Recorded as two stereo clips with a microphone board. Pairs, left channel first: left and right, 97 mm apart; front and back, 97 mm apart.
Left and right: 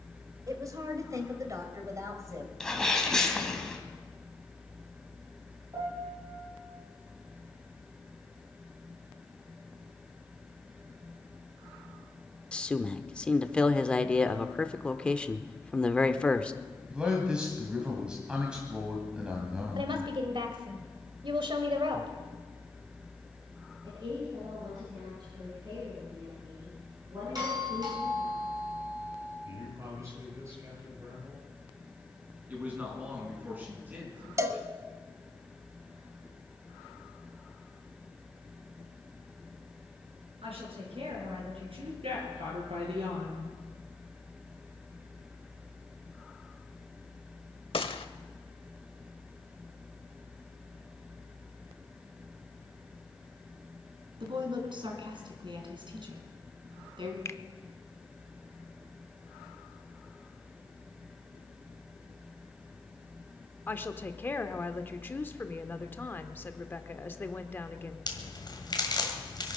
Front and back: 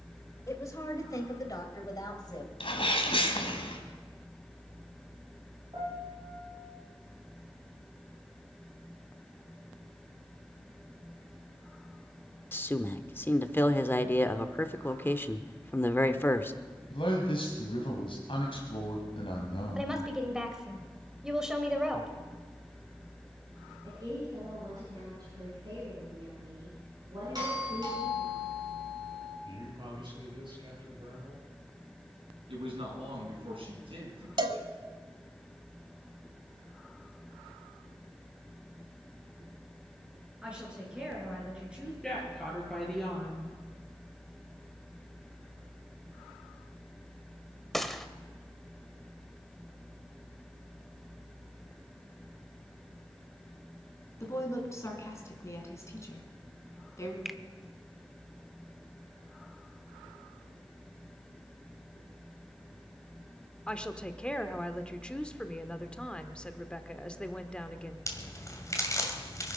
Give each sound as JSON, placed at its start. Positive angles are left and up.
{"t": 0.5, "sound": "a woman speaking", "azimuth_deg": -50, "distance_m": 2.0}
{"t": 2.6, "sound": "a sneeze", "azimuth_deg": 5, "distance_m": 3.0}
{"t": 5.7, "sound": "a piano", "azimuth_deg": -140, "distance_m": 8.5}
{"t": 12.5, "sound": "a man speaking", "azimuth_deg": 25, "distance_m": 0.8}
{"t": 16.9, "sound": "a man speaking", "azimuth_deg": -10, "distance_m": 2.5}
{"t": 19.8, "sound": "a woman speaking", "azimuth_deg": -95, "distance_m": 1.7}
{"t": 23.8, "sound": "a woman speaking", "azimuth_deg": -135, "distance_m": 6.0}
{"t": 27.4, "sound": "a doorbell", "azimuth_deg": -135, "distance_m": 7.0}
{"t": 29.4, "sound": "a man speaking", "azimuth_deg": -150, "distance_m": 10.0}
{"t": 32.5, "sound": "a man speaking", "azimuth_deg": -160, "distance_m": 5.0}
{"t": 34.4, "sound": "a cowbell", "azimuth_deg": -145, "distance_m": 1.0}
{"t": 40.4, "sound": "a woman speaking", "azimuth_deg": -100, "distance_m": 6.0}
{"t": 42.0, "sound": "a woman speaking", "azimuth_deg": -85, "distance_m": 7.0}
{"t": 47.7, "sound": "a gunshot", "azimuth_deg": 85, "distance_m": 0.9}
{"t": 54.2, "sound": "a woman speaking", "azimuth_deg": -60, "distance_m": 3.5}
{"t": 57.2, "sound": "a finger snap", "azimuth_deg": 90, "distance_m": 0.6}
{"t": 63.7, "sound": "a woman speaking", "azimuth_deg": 60, "distance_m": 1.0}
{"t": 68.1, "sound": "a crack", "azimuth_deg": 55, "distance_m": 2.5}